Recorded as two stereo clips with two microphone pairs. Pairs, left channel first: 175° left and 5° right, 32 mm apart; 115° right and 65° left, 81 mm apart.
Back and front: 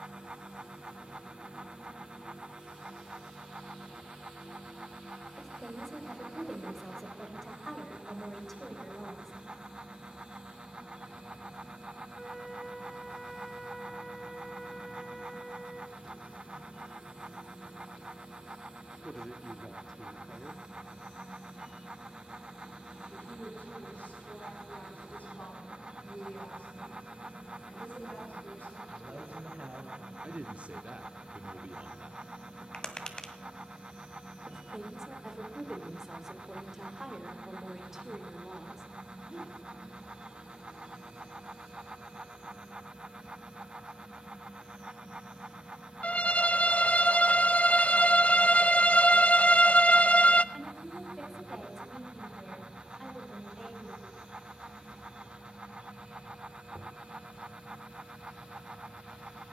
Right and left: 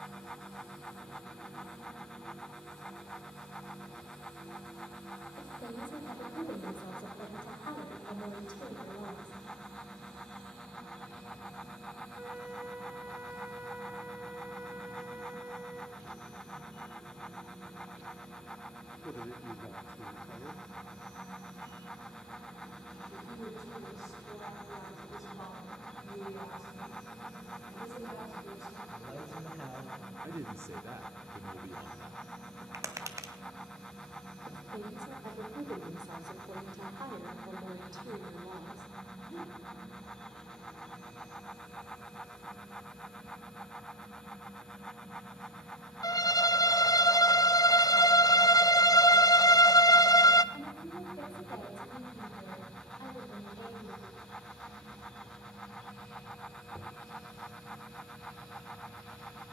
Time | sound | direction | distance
5.4 | a woman speaking | 105° right | 3.5 m
12.1 | a flute | 100° left | 0.9 m
19.0 | a man speaking | 125° right | 0.8 m
23.1 | a woman speaking | 160° right | 6 m
28.9 | a man speaking | 20° right | 4 m
30.2 | a man speaking | 20° left | 0.9 m
32.7 | tapping | 115° left | 1.5 m
34.5 | a woman speaking | 70° left | 2 m
39.3 | a whoosh | 65° right | 2.5 m
46.0 | a violin | 150° right | 0.5 m
50.5 | a woman speaking | 90° right | 4 m
56.7 | knocking | 40° right | 1.5 m